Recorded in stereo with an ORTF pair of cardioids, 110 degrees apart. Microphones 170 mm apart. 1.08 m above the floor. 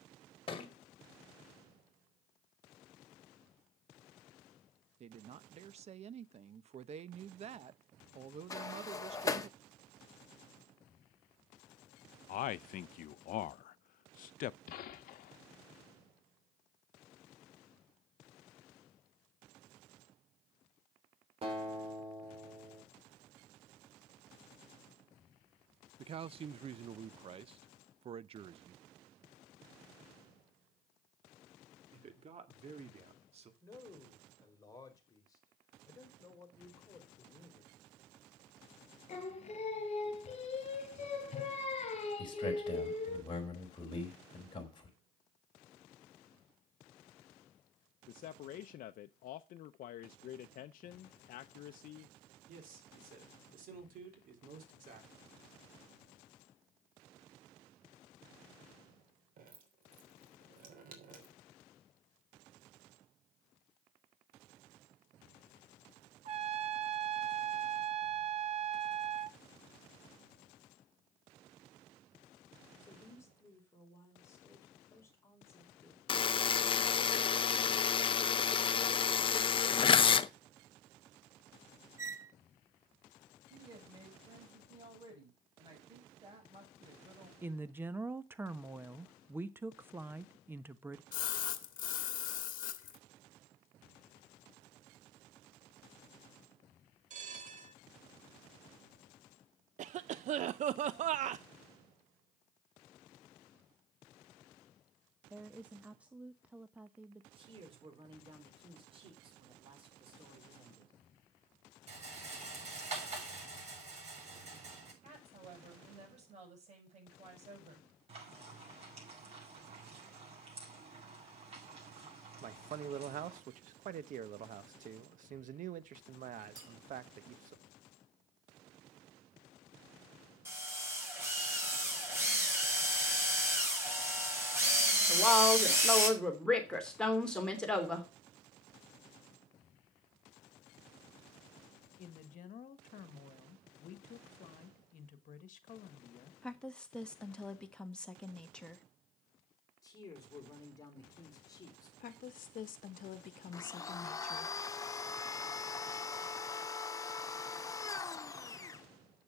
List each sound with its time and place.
0.5 s a thud: 35° left, 2 m
5.0 s a woman speaking: 45° right, 0.8 m
8.5 s a sliding door: 20° left, 1.2 m
12.3 s a man speaking: 60° left, 0.5 m
14.7 s a gunshot: 65° left, 1.1 m
21.4 s a guitar: 40° right, 5 m
26.0 s a man speaking: 40° right, 0.5 m
31.9 s a man speaking: 40° right, 1.9 m
33.6 s a man speaking: 20° left, 4 m
39.1 s singing: 45° left, 3.5 m
42.2 s a man speaking: 30° left, 4.5 m
48.1 s a man speaking: 65° left, 0.6 m
52.5 s a man speaking: 65° right, 4 m
59.4 s dripping: 65° right, 3.5 m
66.2 s a trumpet: 40° right, 0.8 m
72.8 s a woman speaking: 15° left, 4 m
76.1 s a buzzer: 35° left, 0.7 m
82.0 s a squeak: 20° right, 0.6 m
83.5 s a man speaking: 30° right, 6.5 m
87.4 s a woman speaking: 15° right, 1.0 m
91.1 s a splash: 60° left, 1.5 m
97.1 s a bell: 50° right, 3 m
99.8 s a cough: 50° right, 0.5 m
105.3 s a woman speaking: 10° right, 0.9 m
107.3 s a man speaking: 35° right, 4.5 m
111.9 s a rattle: 45° right, 7.5 m
115.0 s a woman speaking: 45° right, 7.5 m
118.1 s frying: 40° right, 7.5 m
122.4 s a man speaking: 55° right, 0.8 m
126.5 s a clink: 20° right, 5 m
130.4 s a drill: 15° right, 5 m
135.1 s a woman speaking: 5° left, 3 m
142.0 s a woman speaking: 55° left, 1.6 m
146.4 s a woman speaking: 5° left, 1.6 m
149.8 s a man speaking: 20° left, 3 m
152.0 s a woman speaking: 60° left, 1.3 m
153.5 s a blender: 20° left, 0.5 m